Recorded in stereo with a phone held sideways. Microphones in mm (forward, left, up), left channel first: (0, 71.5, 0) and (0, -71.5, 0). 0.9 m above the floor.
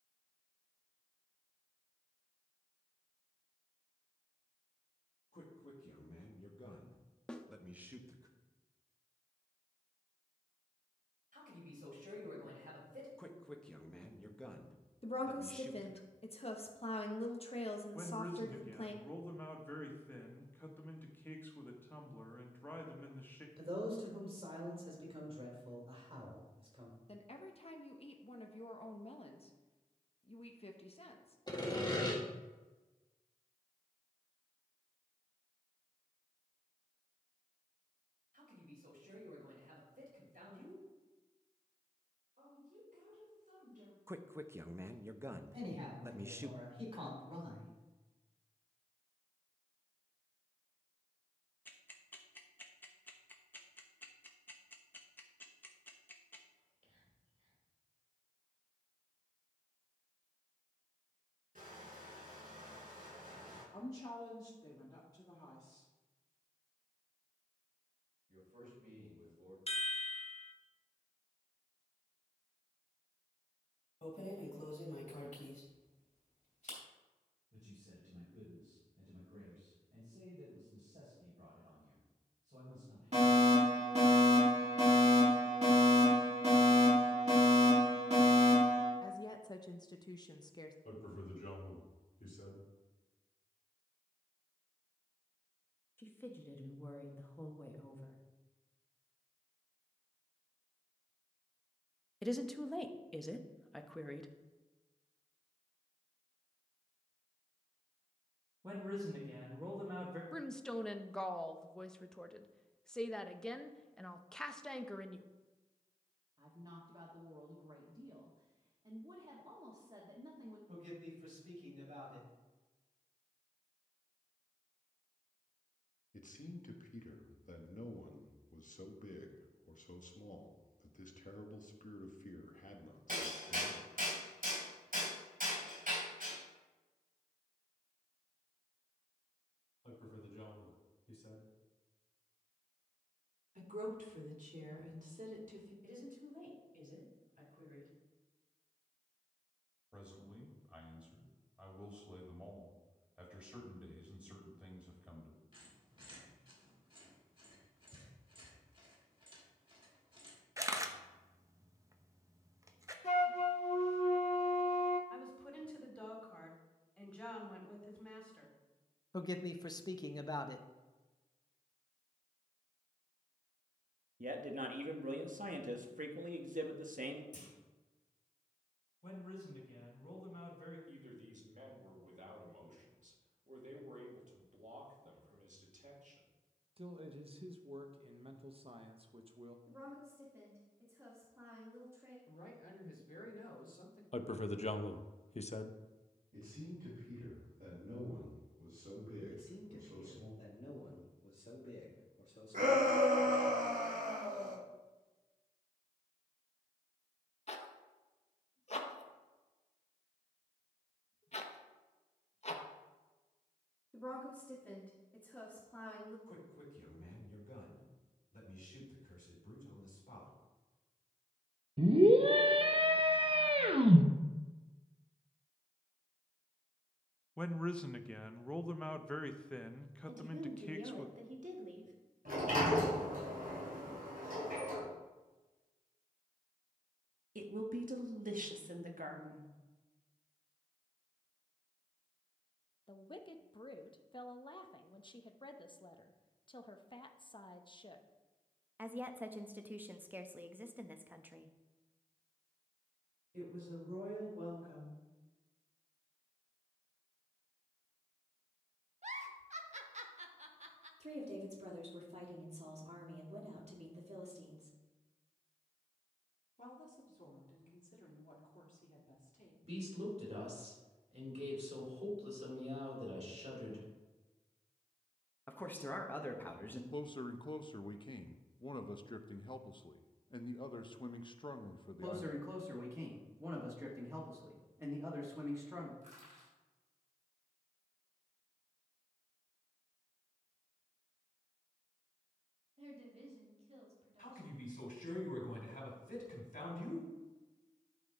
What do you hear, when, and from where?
5.3 s a man speaking: 55° left (ahead or behind), 1.7 m; by 8.3 s 25° right (ahead or behind), 1.1 m
7.3 s a snare drum: 5° left (ahead or behind), 0.6 m
11.3 s a man speaking: 80° right, 4.5 m
13.2 s a man speaking: 5° left (ahead or behind), 1.0 m
15.0 s a woman speaking: 45° left (ahead or behind), 1.1 m
17.9 s a man speaking: 15° left (ahead or behind), 1.5 m
23.6 s a man speaking: 40° right (ahead or behind), 3 m
27.1 s a woman speaking: 45° left (ahead or behind), 0.9 m
31.5 s sawing: 30° left (ahead or behind), 1.9 m
38.3 s a man speaking: 85° right, 3.5 m
42.4 s a woman speaking: 80° right, 4 m
44.1 s a man speaking: 20° right (ahead or behind), 0.5 m
45.5 s a man speaking: 45° right (ahead or behind), 3.5 m
51.6 s ticking: 15° left (ahead or behind), 1.0 m
56.6 s whispering: 50° right (ahead or behind), 3.5 m
61.5 s crushing: 70° right (ahead or behind), 4.5 m
63.7 s a woman speaking: 30° left (ahead or behind), 2.5 m
68.3 s a man speaking: 75° right (ahead or behind), 4.5 m
69.7 s a chime: 45° left (ahead or behind), 0.8 m
74.0 s keys jangling: 60° left (ahead or behind), 3 m
77.5 s a man speaking: 70° right (ahead or behind), 4 m
83.1 s a fire alarm: 50° right (ahead or behind), 4 m
89.0 s a woman speaking: 30° left (ahead or behind), 0.6 m
90.8 s a man speaking: 75° left (ahead or behind), 2.5 m
96.0 s a woman speaking: 15° left (ahead or behind), 1.2 m
102.2 s a woman speaking: centre (ahead or behind), 0.8 m
108.6 s a man speaking: 25° right (ahead or behind), 1.5 m
110.3 s a woman speaking: 5° left (ahead or behind), 0.6 m
116.4 s a woman speaking: 35° right (ahead or behind), 1.4 m
120.7 s a man speaking: 60° right (ahead or behind), 5 m
126.1 s a man speaking: 65° left (ahead or behind), 1.2 m
133.1 s hammering: 75° right (ahead or behind), 3.5 m
139.8 s a man speaking: 45° left (ahead or behind), 3.5 m
143.6 s a woman speaking: 65° right (ahead or behind), 2.5 m
145.8 s a woman speaking: 75° right (ahead or behind), 4.5 m
149.9 s a man speaking: 5° right (ahead or behind), 2.0 m
155.5 s a squeak: 35° right (ahead or behind), 2.5 m
160.6 s a camera shutter: 20° right (ahead or behind), 0.7 m
163.0 s a flute: 50° left (ahead or behind), 1.0 m
165.1 s a woman speaking: 10° left (ahead or behind), 2 m
169.1 s a man speaking: 30° left (ahead or behind), 0.6 m
174.2 s a man speaking: 65° right (ahead or behind), 1.0 m
177.3 s a clunk: 60° left (ahead or behind), 2.5 m
179.0 s a man speaking: 65° left (ahead or behind), 3 m
180.9 s a man speaking: 60° right (ahead or behind), 2.0 m
186.8 s a man speaking: 40° right (ahead or behind), 0.7 m
189.7 s a woman speaking: 20° right (ahead or behind), 1.8 m
192.3 s a man speaking: 70° left (ahead or behind), 2 m
194.1 s a man speaking: 50° left (ahead or behind), 0.6 m
196.3 s a man speaking: 80° right, 4 m
199.3 s a man speaking: 60° left (ahead or behind), 2 m
202.5 s a shout: 70° right (ahead or behind), 2.5 m
207.5 s a zipper: 50° left (ahead or behind), 0.9 m
213.9 s a woman speaking: 10° left (ahead or behind), 1.8 m
216.3 s a man speaking: 70° left (ahead or behind), 3 m
221.8 s a scream: 40° right (ahead or behind), 0.8 m
227.4 s a man speaking: 5° left (ahead or behind), 0.5 m
230.1 s a woman speaking: 60° right (ahead or behind), 1.5 m
232.2 s a sliding door: 80° right, 4 m
237.3 s a woman speaking: 70° right (ahead or behind), 1.2 m
242.9 s a woman speaking: 35° left (ahead or behind), 0.7 m
248.8 s a woman speaking: 15° right (ahead or behind), 0.7 m
253.3 s a woman speaking: 80° right, 5 m
259.0 s a giggle: 55° right (ahead or behind), 0.8 m
261.0 s a woman speaking: 50° right (ahead or behind), 2 m
266.6 s a woman speaking: 60° left (ahead or behind), 2.5 m
269.6 s a woman speaking: 50° right (ahead or behind), 3.5 m
275.5 s a man speaking: 15° left (ahead or behind), 1.0 m
276.9 s a man speaking: 35° left (ahead or behind), 0.6 m
282.0 s a man speaking: 20° right (ahead or behind), 1.7 m
286.0 s crushing: 60° right (ahead or behind), 3.5 m
292.8 s a woman speaking: 45° right (ahead or behind), 2.5 m
294.2 s a man speaking: 70° left (ahead or behind), 3.5 m